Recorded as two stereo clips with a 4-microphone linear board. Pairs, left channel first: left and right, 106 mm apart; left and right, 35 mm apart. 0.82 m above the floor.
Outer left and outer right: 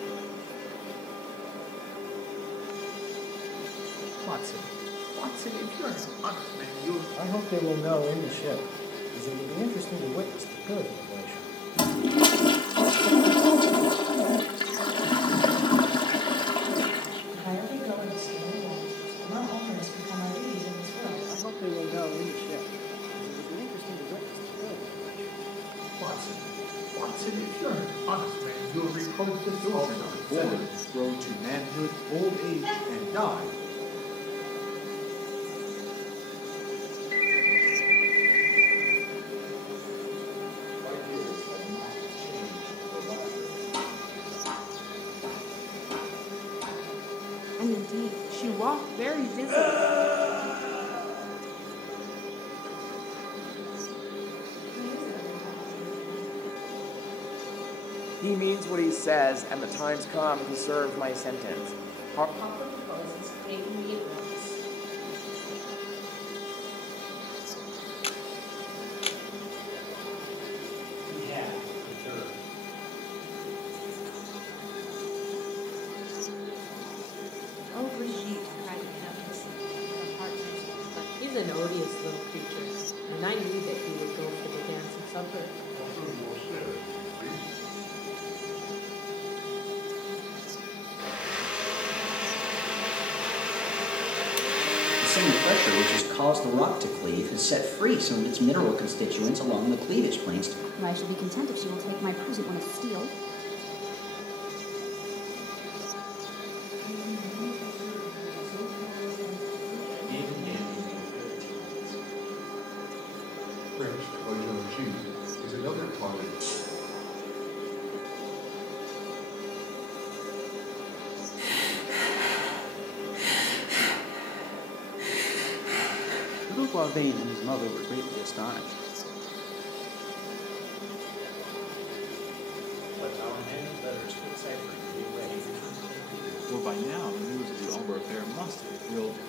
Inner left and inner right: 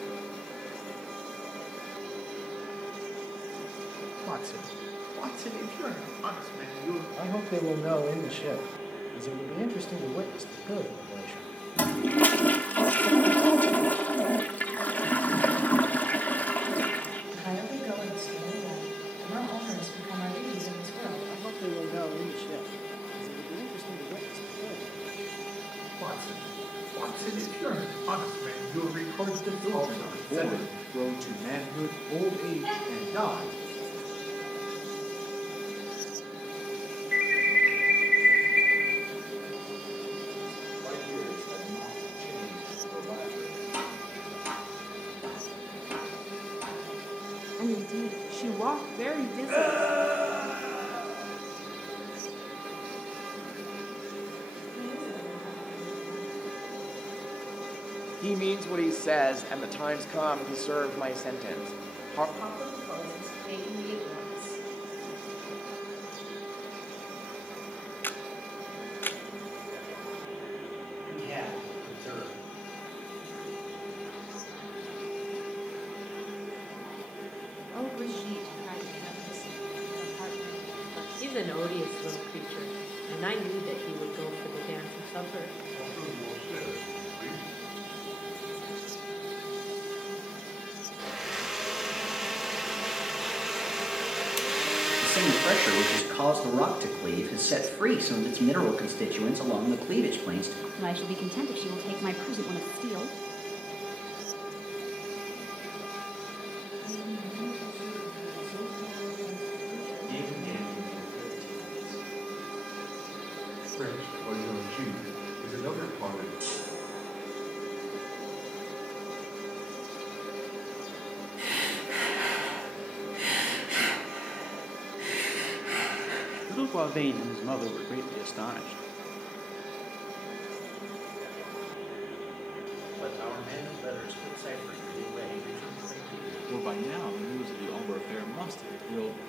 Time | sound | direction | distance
4.3 | a man speaking | 25° right (ahead or behind) | 0.8 m
7.2 | a man speaking | 20° left (ahead or behind) | 1.0 m
11.8 | a toilet flushing | 50° left (ahead or behind) | 0.7 m
17.3 | a woman speaking | 75° right (ahead or behind) | 4 m
21.3 | a man speaking | 15° left (ahead or behind) | 0.6 m
26.0 | a man speaking | 55° right (ahead or behind) | 3 m
29.6 | a man speaking | 5° right (ahead or behind) | 1.3 m
32.6 | a violin | 5° right (ahead or behind) | 3 m
37.1 | an alarm | 45° right (ahead or behind) | 2.5 m
40.8 | a man speaking | 75° right (ahead or behind) | 3.5 m
43.7 | tapping | 65° right (ahead or behind) | 3 m
47.6 | a woman speaking | centre (ahead or behind) | 0.9 m
49.5 | a shout | 70° right (ahead or behind) | 3.5 m
54.8 | a woman speaking | 50° right (ahead or behind) | 7 m
58.2 | a woman speaking | 25° left (ahead or behind) | 0.5 m
62.4 | a woman speaking | 50° right (ahead or behind) | 3.5 m
68.0 | a camera shutter | 70° left (ahead or behind) | 0.5 m
71.1 | a man speaking | 65° right (ahead or behind) | 3 m
77.7 | a woman speaking | 5° left (ahead or behind) | 1.6 m
81.2 | a woman speaking | 40° left (ahead or behind) | 1.1 m
85.7 | a man speaking | 55° right (ahead or behind) | 7 m
91.0 | a blender | 10° right (ahead or behind) | 0.5 m
95.0 | a man speaking | 60° right (ahead or behind) | 1.8 m
100.8 | a woman speaking | 35° right (ahead or behind) | 0.8 m
106.9 | a woman speaking | 70° right (ahead or behind) | 5 m
110.1 | a man speaking | 35° right (ahead or behind) | 6 m
113.8 | a man speaking | 50° right (ahead or behind) | 3.5 m
116.4 | a chime | 70° right (ahead or behind) | 4 m
121.4 | breathing | 25° right (ahead or behind) | 6.5 m
126.5 | a man speaking | 35° left (ahead or behind) | 0.6 m
133.0 | a man speaking | 60° right (ahead or behind) | 3 m
136.5 | a man speaking | 5° right (ahead or behind) | 0.8 m